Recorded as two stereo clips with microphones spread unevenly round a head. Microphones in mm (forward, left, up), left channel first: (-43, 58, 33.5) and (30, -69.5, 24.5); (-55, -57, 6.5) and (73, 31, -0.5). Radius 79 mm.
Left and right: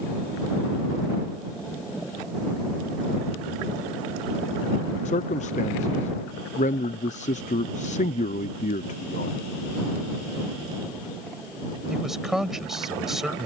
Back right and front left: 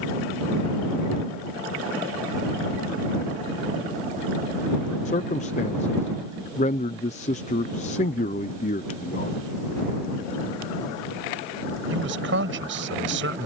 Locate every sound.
5.0 s a man speaking: 165° left
11.9 s a man speaking: 30° left